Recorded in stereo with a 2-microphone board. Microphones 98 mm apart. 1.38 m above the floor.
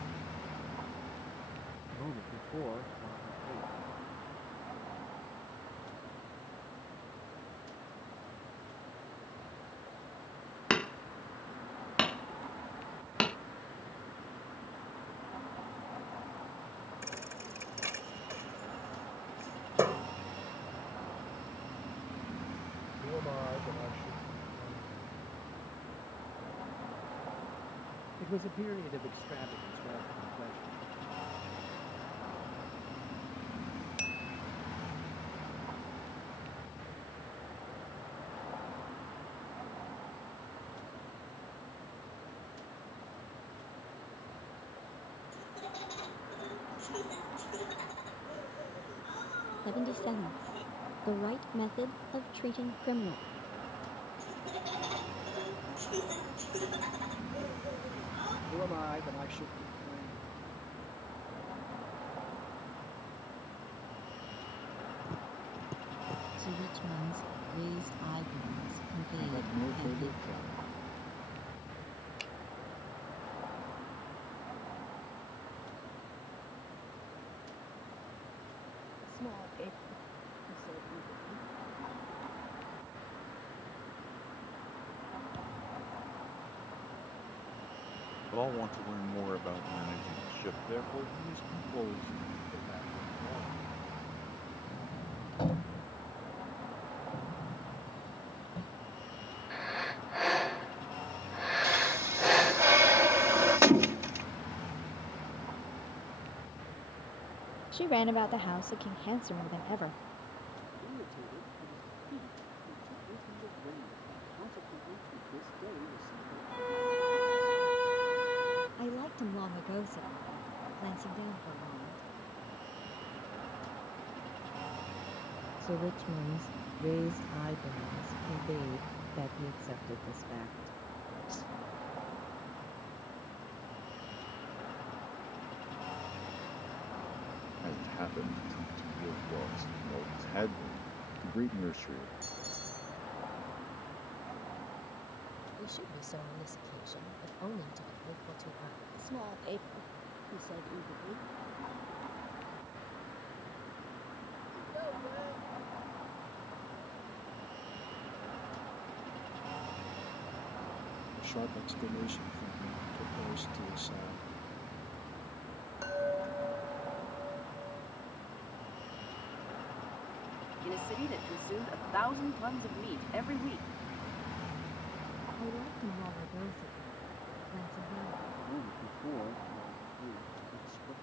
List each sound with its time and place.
1.9 s a man speaking: 15° left (ahead or behind)
10.7 s hammering: 10° left (ahead or behind)
17.0 s a thud: 25° right (ahead or behind)
23.0 s a man speaking: 5° right (ahead or behind)
28.2 s a man speaking: 20° left (ahead or behind)
34.0 s a bell: 10° right (ahead or behind)
45.3 s laughter: 75° left (ahead or behind)
49.6 s a woman speaking: 55° left (ahead or behind)
54.2 s laughter: 80° right
58.5 s a man speaking: 10° right (ahead or behind)
65.0 s tapping: 30° right (ahead or behind)
66.4 s a woman speaking: 55° right (ahead or behind)
69.2 s a man speaking: 70° left (ahead or behind)
72.2 s a finger snap: centre (ahead or behind)
79.0 s a woman speaking: 15° left (ahead or behind)
85.3 s a thud: 65° right (ahead or behind)
88.3 s a man speaking: 25° left (ahead or behind)
90.6 s a man speaking: 20° left (ahead or behind)
94.7 s a sliding door: 60° left (ahead or behind)
99.5 s breathing: centre (ahead or behind)
101.6 s a pop: 25° right (ahead or behind)
107.7 s a woman speaking: 60° left (ahead or behind)
110.8 s a man speaking: 75° right (ahead or behind)
116.5 s a violin: 15° right (ahead or behind)
118.8 s a woman speaking: 75° left (ahead or behind)
125.6 s a woman speaking: 20° right (ahead or behind)
131.3 s a whoosh: 50° left (ahead or behind)
137.6 s a man speaking: 30° left (ahead or behind)
142.2 s a bell: 75° right (ahead or behind)
145.6 s a woman speaking: 40° left (ahead or behind)
148.9 s a woman speaking: 55° right (ahead or behind)
154.5 s a child speaking: 30° right (ahead or behind)
161.2 s a man speaking: 75° left (ahead or behind)
165.8 s a chime: 25° right (ahead or behind)
170.6 s a woman speaking: 15° left (ahead or behind)
175.4 s a woman speaking: 10° left (ahead or behind)
178.4 s a man speaking: 55° left (ahead or behind)